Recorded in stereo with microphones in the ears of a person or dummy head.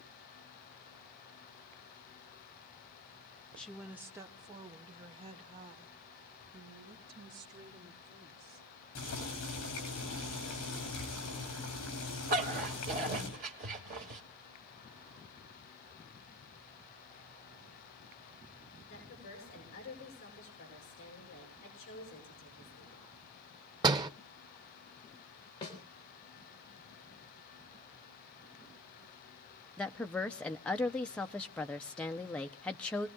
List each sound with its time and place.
3.6 s a woman speaking: 10° left (ahead or behind), 0.8 m; by 8.7 s 45° right (ahead or behind), 4.5 m
8.9 s boiling: 60° left (ahead or behind), 10 m
12.3 s a dog barking: 35° right (ahead or behind), 1.7 m
18.9 s a woman speaking: 45° left (ahead or behind), 8 m
23.8 s a door slam: 25° right (ahead or behind), 0.6 m
25.6 s a snare drum: 25° left (ahead or behind), 4 m
29.8 s a woman speaking: 5° left (ahead or behind), 0.5 m